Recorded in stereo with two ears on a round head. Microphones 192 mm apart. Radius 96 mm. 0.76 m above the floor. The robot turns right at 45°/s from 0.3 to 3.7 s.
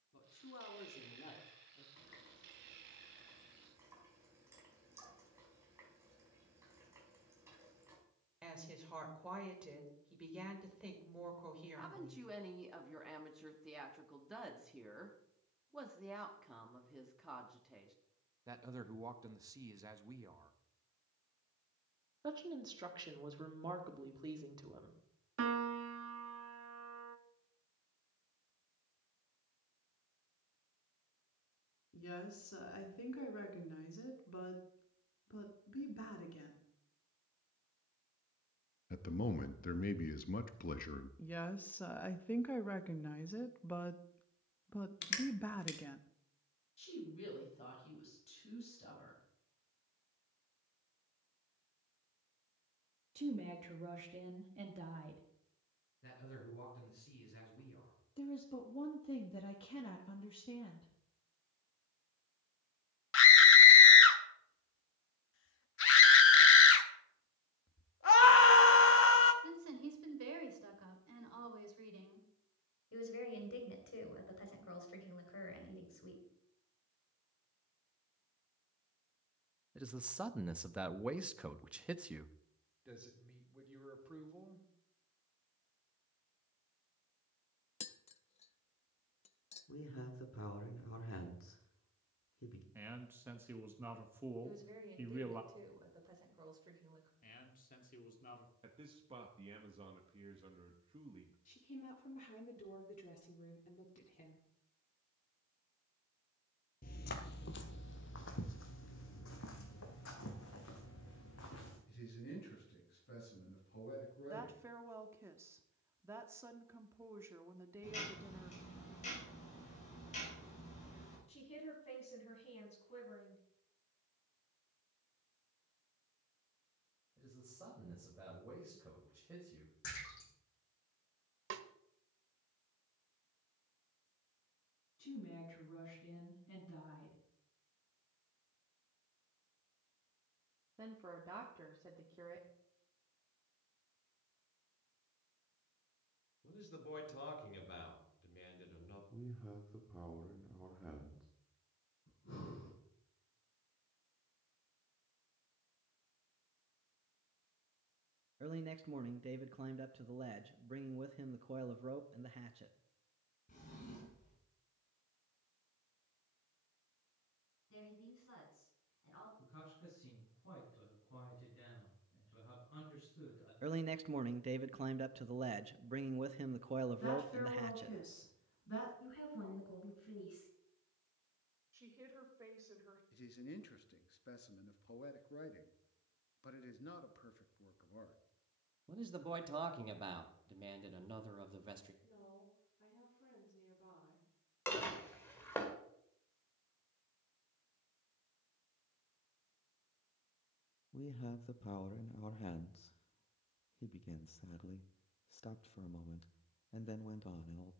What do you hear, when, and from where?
0.1 s a man speaking: 100° left, 2 m; by 1.9 s 170° left, 2 m
2.0 s a running tap: 65° left (ahead or behind), 4 m; by 8.0 s 15° right (ahead or behind), 4 m
8.4 s a woman speaking: 5° right (ahead or behind), 3.5 m
11.8 s a woman speaking: 5° right (ahead or behind), 1.3 m
18.5 s a man speaking: 15° right (ahead or behind), 0.8 m
22.2 s a woman speaking: 20° right (ahead or behind), 1.6 m
25.4 s a piano: 70° right (ahead or behind), 0.9 m
31.9 s a woman speaking: 70° left (ahead or behind), 2.0 m
38.9 s a man speaking: 40° left (ahead or behind), 0.6 m
41.2 s a woman speaking: 10° left (ahead or behind), 0.7 m
45.0 s crushing: 50° left (ahead or behind), 1.5 m
46.8 s a woman speaking: 30° left (ahead or behind), 5.5 m
53.1 s a woman speaking: 35° right (ahead or behind), 1.5 m
56.0 s a man speaking: 50° left (ahead or behind), 8 m
58.2 s a woman speaking: 25° left (ahead or behind), 1.3 m
63.1 s a scream: 60° left (ahead or behind), 1.0 m
69.4 s a woman speaking: 75° right (ahead or behind), 3 m
72.9 s a woman speaking: 65° left (ahead or behind), 3.5 m
79.8 s a man speaking: 5° right (ahead or behind), 0.6 m
82.8 s a man speaking: 5° right (ahead or behind), 2.5 m
87.8 s tapping: 30° left (ahead or behind), 0.5 m
89.7 s a man speaking: 70° left (ahead or behind), 2 m
92.8 s a man speaking: 10° right (ahead or behind), 1.0 m
94.4 s a woman speaking: 20° right (ahead or behind), 3.5 m
97.2 s a man speaking: 40° left (ahead or behind), 2.0 m
98.6 s a man speaking: 25° right (ahead or behind), 1.1 m
101.5 s a woman speaking: 35° left (ahead or behind), 1.8 m
106.8 s footsteps: 40° left (ahead or behind), 1.0 m; by 111.8 s 75° left (ahead or behind), 3.5 m
111.9 s a man speaking: 50° left (ahead or behind), 6 m
114.3 s a woman speaking: 15° right (ahead or behind), 1.2 m
117.8 s ticking: 35° left (ahead or behind), 4.5 m
121.3 s a woman speaking: 30° left (ahead or behind), 5 m
127.2 s a man speaking: 10° right (ahead or behind), 4.5 m
129.8 s a splash: 70° left (ahead or behind), 8 m
131.5 s a snare drum: 60° right (ahead or behind), 1.0 m
135.0 s a woman speaking: 65° left (ahead or behind), 7.5 m
140.8 s a woman speaking: 20° right (ahead or behind), 1.5 m
146.4 s a man speaking: 50° left (ahead or behind), 3 m
149.1 s a man speaking: 5° right (ahead or behind), 1.5 m
152.1 s breathing: 60° left (ahead or behind), 8 m
158.4 s a man speaking: 30° right (ahead or behind), 0.6 m
163.5 s a drawer: 40° left (ahead or behind), 4 m
167.7 s a woman speaking: 70° left (ahead or behind), 6.5 m
169.4 s a man speaking: 65° left (ahead or behind), 6 m
173.6 s a man speaking: 30° right (ahead or behind), 0.6 m
177.0 s a woman speaking: 60° left (ahead or behind), 6 m
179.0 s a woman speaking: 80° left, 9.5 m
181.7 s a woman speaking: 15° right (ahead or behind), 3 m
183.1 s a man speaking: 50° left (ahead or behind), 1.0 m
188.9 s a man speaking: 25° right (ahead or behind), 1.0 m
192.0 s a woman speaking: 45° left (ahead or behind), 9.5 m
194.7 s dishes clattering: 10° left (ahead or behind), 1.9 m
200.9 s a man speaking: 30° left (ahead or behind), 0.5 m